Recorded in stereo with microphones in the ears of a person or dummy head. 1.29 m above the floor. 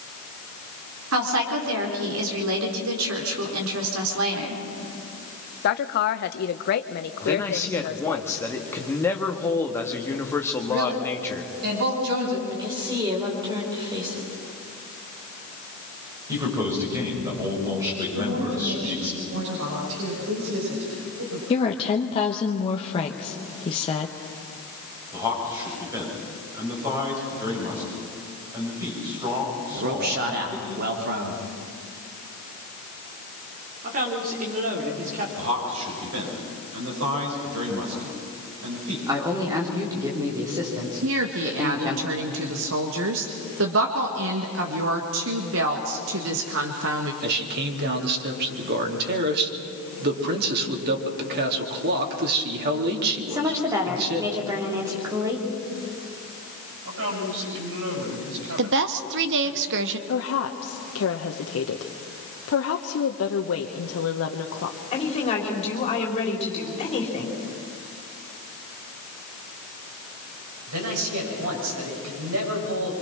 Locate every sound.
1.1 s a woman speaking: 75° right (ahead or behind), 3.5 m
5.6 s a woman speaking: 55° left (ahead or behind), 0.8 m
7.2 s a man speaking: 15° left (ahead or behind), 1.6 m
10.7 s a woman speaking: 85° right, 8.5 m
12.5 s a woman speaking: 20° right (ahead or behind), 4 m
16.3 s a man speaking: 15° right (ahead or behind), 7 m
18.1 s a woman speaking: 75° right (ahead or behind), 6 m
21.5 s a woman speaking: 30° left (ahead or behind), 1.1 m
25.1 s a man speaking: 15° right (ahead or behind), 8 m
29.8 s a man speaking: 50° right (ahead or behind), 2.5 m
33.8 s a man speaking: 40° right (ahead or behind), 3.5 m
35.4 s a man speaking: 80° right, 6 m
39.1 s a man speaking: 15° right (ahead or behind), 3.5 m
41.0 s a woman speaking: 65° right (ahead or behind), 1.7 m
47.2 s a man speaking: 60° right (ahead or behind), 3 m
53.3 s a woman speaking: 15° right (ahead or behind), 3.5 m
56.9 s a man speaking: 80° right, 9.5 m
58.6 s a woman speaking: 70° right (ahead or behind), 1.3 m
60.1 s a woman speaking: 70° left (ahead or behind), 1.3 m
64.9 s a woman speaking: 35° left (ahead or behind), 4 m
70.7 s a man speaking: 85° right, 8 m